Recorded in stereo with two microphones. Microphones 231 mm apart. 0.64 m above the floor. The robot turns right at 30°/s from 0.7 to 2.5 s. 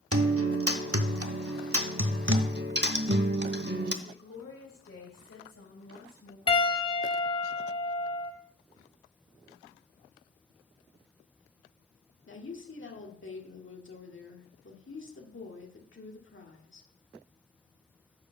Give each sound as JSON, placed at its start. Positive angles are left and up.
{"t": 0.1, "sound": "a guitar", "azimuth_deg": -105, "distance_m": 0.7}
{"t": 4.0, "sound": "a woman speaking", "side_deg": 75, "distance_m": 2.5}
{"t": 6.5, "sound": "a piano", "side_deg": 25, "distance_m": 0.9}
{"t": 12.3, "sound": "a woman speaking", "side_deg": 60, "distance_m": 1.6}